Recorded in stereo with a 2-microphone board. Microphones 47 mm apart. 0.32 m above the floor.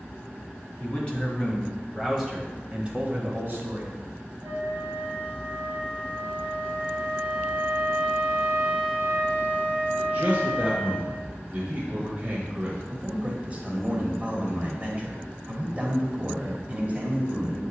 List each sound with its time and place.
0.8 s a man speaking: 25° left (ahead or behind), 2 m; by 4.0 s 45° right (ahead or behind), 2.0 m
4.4 s a flute: 40° right (ahead or behind), 1.8 m
10.0 s a man speaking: 30° right (ahead or behind), 1.4 m
12.9 s a man speaking: 30° right (ahead or behind), 1.4 m